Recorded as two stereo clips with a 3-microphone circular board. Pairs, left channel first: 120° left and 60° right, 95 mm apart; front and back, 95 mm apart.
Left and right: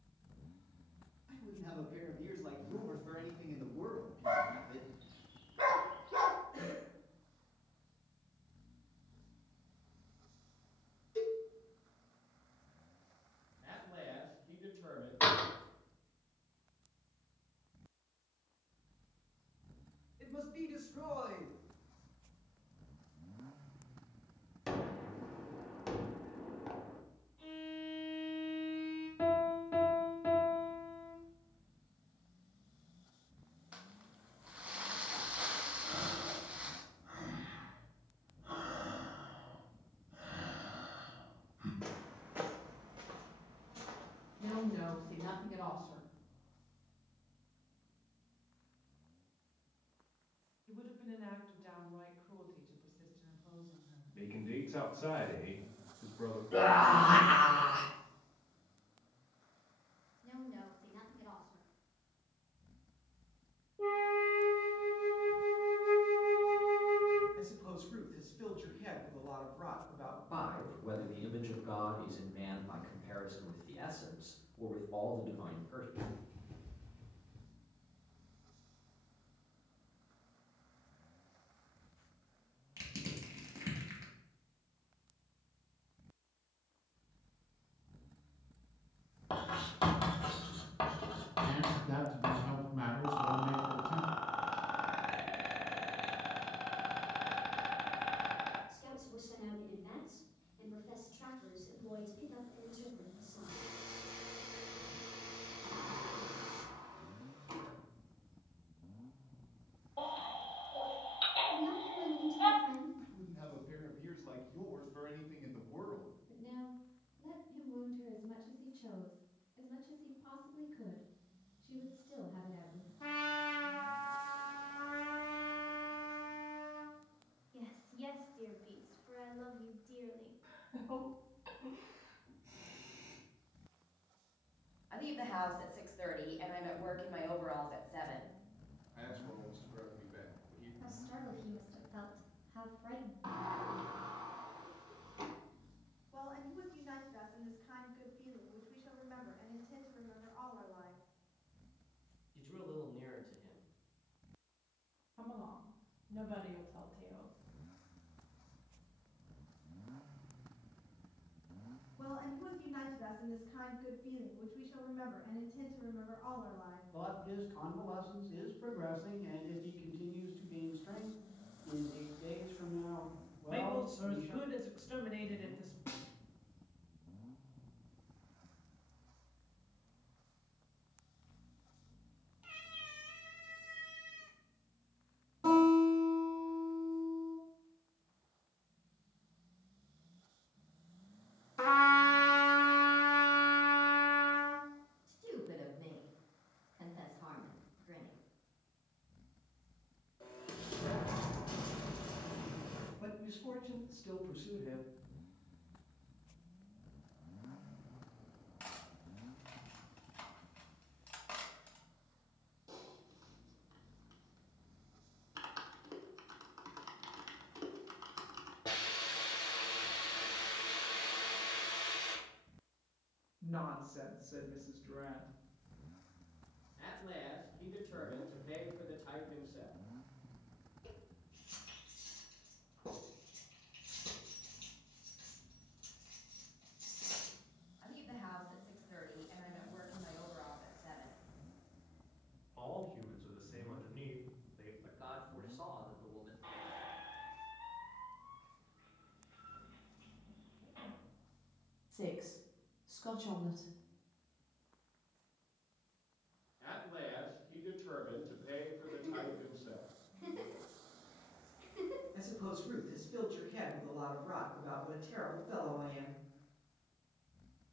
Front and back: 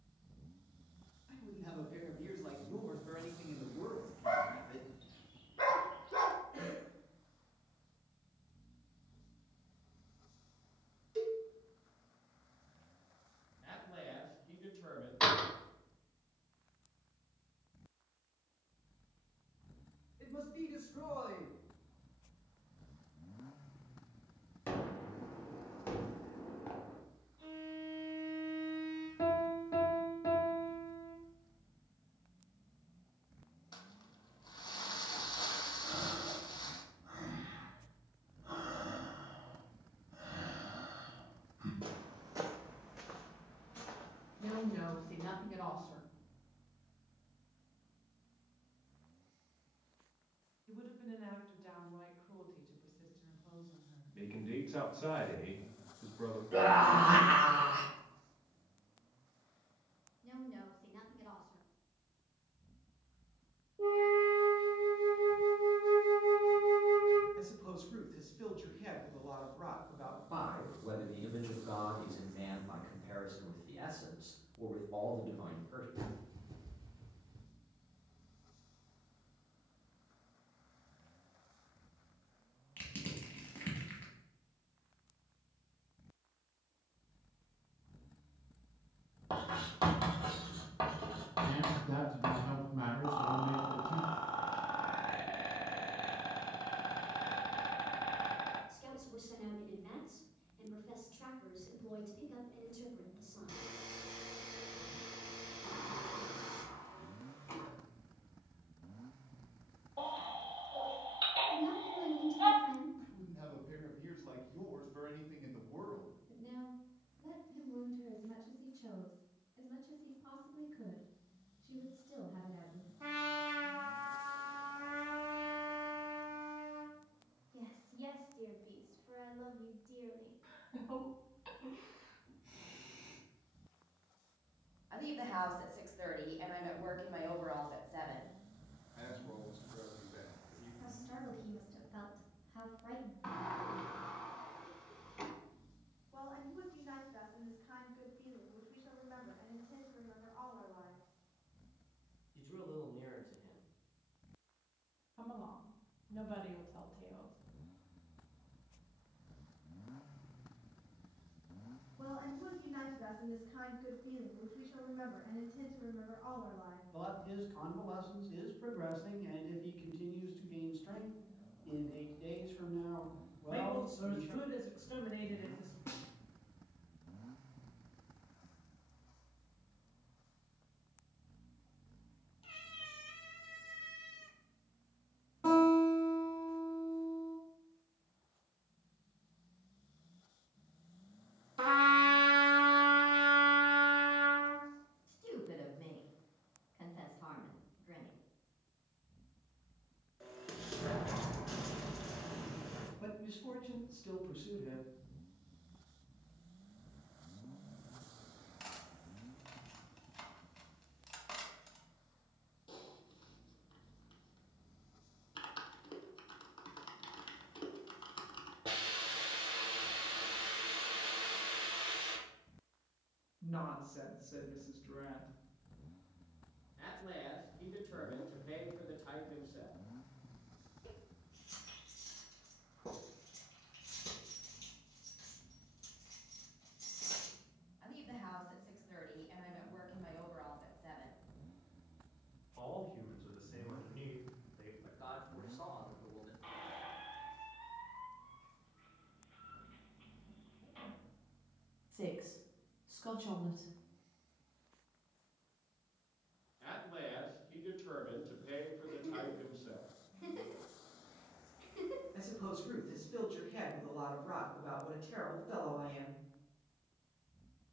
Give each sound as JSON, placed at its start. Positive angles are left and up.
{"t": 1.3, "sound": "a man speaking", "azimuth_deg": -120, "distance_m": 1.5}
{"t": 4.2, "sound": "a dog barking", "azimuth_deg": -35, "distance_m": 1.0}
{"t": 6.5, "sound": "a cough", "azimuth_deg": 110, "distance_m": 2.0}
{"t": 11.2, "sound": "a cowbell", "azimuth_deg": 110, "distance_m": 1.2}
{"t": 13.6, "sound": "a man speaking", "azimuth_deg": -85, "distance_m": 1.8}
{"t": 15.2, "sound": "a door slam", "azimuth_deg": 75, "distance_m": 0.8}
{"t": 20.2, "sound": "a man speaking", "azimuth_deg": 30, "distance_m": 1.5}
{"t": 24.7, "sound": "a gunshot", "azimuth_deg": 35, "distance_m": 0.9}
{"t": 27.4, "sound": "a violin", "azimuth_deg": -170, "distance_m": 1.0}
{"t": 29.2, "sound": "a piano", "azimuth_deg": 50, "distance_m": 0.7}
{"t": 33.7, "sound": "crumpling", "azimuth_deg": 15, "distance_m": 0.5}
{"t": 35.8, "sound": "a gasp", "azimuth_deg": -125, "distance_m": 1.4}
{"t": 41.8, "sound": "footsteps", "azimuth_deg": -160, "distance_m": 0.7}
{"t": 44.4, "sound": "a woman speaking", "azimuth_deg": 90, "distance_m": 1.4}
{"t": 50.7, "sound": "a woman speaking", "azimuth_deg": 75, "distance_m": 1.3}
{"t": 54.1, "sound": "a man speaking", "azimuth_deg": 120, "distance_m": 1.1}
{"t": 56.5, "sound": "a scream", "azimuth_deg": 145, "distance_m": 1.7}
{"t": 60.2, "sound": "a woman speaking", "azimuth_deg": 95, "distance_m": 1.4}
{"t": 63.8, "sound": "a flute", "azimuth_deg": -135, "distance_m": 0.9}
{"t": 67.4, "sound": "a man speaking", "azimuth_deg": 90, "distance_m": 1.2}
{"t": 70.3, "sound": "a man speaking", "azimuth_deg": 155, "distance_m": 1.1}
{"t": 76.0, "sound": "a bird", "azimuth_deg": -130, "distance_m": 0.9}
{"t": 82.8, "sound": "crushing", "azimuth_deg": -50, "distance_m": 1.1}
{"t": 89.3, "sound": "writing", "azimuth_deg": 140, "distance_m": 1.2}
{"t": 91.5, "sound": "a man speaking", "azimuth_deg": -150, "distance_m": 1.4}
{"t": 93.0, "sound": "a rattle", "azimuth_deg": 35, "distance_m": 0.6}
{"t": 98.7, "sound": "a woman speaking", "azimuth_deg": 90, "distance_m": 2.0}
{"t": 103.5, "sound": "a buzzer", "azimuth_deg": -35, "distance_m": 1.5}
{"t": 105.6, "sound": "a sliding door", "azimuth_deg": -50, "distance_m": 0.9}
{"t": 110.0, "sound": "a baby crying", "azimuth_deg": 145, "distance_m": 1.6}
{"t": 111.5, "sound": "a woman speaking", "azimuth_deg": -30, "distance_m": 1.8}
{"t": 113.0, "sound": "a man speaking", "azimuth_deg": 155, "distance_m": 1.1}
{"t": 116.3, "sound": "a woman speaking", "azimuth_deg": 140, "distance_m": 2.0}
{"t": 123.0, "sound": "a trumpet", "azimuth_deg": 130, "distance_m": 1.4}
{"t": 127.5, "sound": "a woman speaking", "azimuth_deg": -160, "distance_m": 1.2}
{"t": 130.4, "sound": "laughter", "azimuth_deg": -100, "distance_m": 2.5}
{"t": 134.9, "sound": "a woman speaking", "azimuth_deg": 170, "distance_m": 1.2}
{"t": 138.9, "sound": "a man speaking", "azimuth_deg": -120, "distance_m": 1.4}
{"t": 140.8, "sound": "a woman speaking", "azimuth_deg": -80, "distance_m": 1.3}
{"t": 143.2, "sound": "a sliding door", "azimuth_deg": -80, "distance_m": 0.7}
{"t": 146.1, "sound": "a woman speaking", "azimuth_deg": -170, "distance_m": 1.4}
{"t": 152.3, "sound": "a man speaking", "azimuth_deg": 45, "distance_m": 1.2}
{"t": 155.2, "sound": "a woman speaking", "azimuth_deg": -65, "distance_m": 1.4}
{"t": 162.0, "sound": "a woman speaking", "azimuth_deg": 165, "distance_m": 1.8}
{"t": 166.9, "sound": "a man speaking", "azimuth_deg": 85, "distance_m": 1.3}
{"t": 173.3, "sound": "a man speaking", "azimuth_deg": 25, "distance_m": 1.3}
{"t": 175.9, "sound": "a snare drum", "azimuth_deg": 60, "distance_m": 0.5}
{"t": 182.4, "sound": "a cat meowing", "azimuth_deg": 15, "distance_m": 0.8}
{"t": 185.4, "sound": "a guitar", "azimuth_deg": -60, "distance_m": 2.5}
{"t": 191.6, "sound": "a trumpet", "azimuth_deg": 170, "distance_m": 0.6}
{"t": 195.1, "sound": "a woman speaking", "azimuth_deg": -60, "distance_m": 1.9}
{"t": 200.2, "sound": "an explosion", "azimuth_deg": 90, "distance_m": 1.1}
{"t": 203.0, "sound": "a man speaking", "azimuth_deg": 70, "distance_m": 1.7}
{"t": 208.6, "sound": "cutlery clinking", "azimuth_deg": 85, "distance_m": 0.8}
{"t": 212.7, "sound": "typing on a keyboard", "azimuth_deg": -15, "distance_m": 0.6}
{"t": 218.7, "sound": "a hiss", "azimuth_deg": 160, "distance_m": 1.1}
{"t": 223.4, "sound": "a woman speaking", "azimuth_deg": -80, "distance_m": 1.2}
{"t": 226.8, "sound": "a man speaking", "azimuth_deg": 95, "distance_m": 2.0}
{"t": 230.8, "sound": "keys jangling", "azimuth_deg": -45, "distance_m": 2.5}
{"t": 237.8, "sound": "a woman speaking", "azimuth_deg": 100, "distance_m": 1.8}
{"t": 242.6, "sound": "a man speaking", "azimuth_deg": 65, "distance_m": 1.0}
{"t": 244.8, "sound": "a man speaking", "azimuth_deg": -15, "distance_m": 1.3}
{"t": 246.4, "sound": "a squeak", "azimuth_deg": -85, "distance_m": 1.2}
{"t": 251.9, "sound": "a woman speaking", "azimuth_deg": 120, "distance_m": 1.3}
{"t": 256.6, "sound": "a man speaking", "azimuth_deg": 90, "distance_m": 1.7}
{"t": 258.9, "sound": "a giggle", "azimuth_deg": -100, "distance_m": 1.3}
{"t": 262.1, "sound": "a man speaking", "azimuth_deg": -80, "distance_m": 1.9}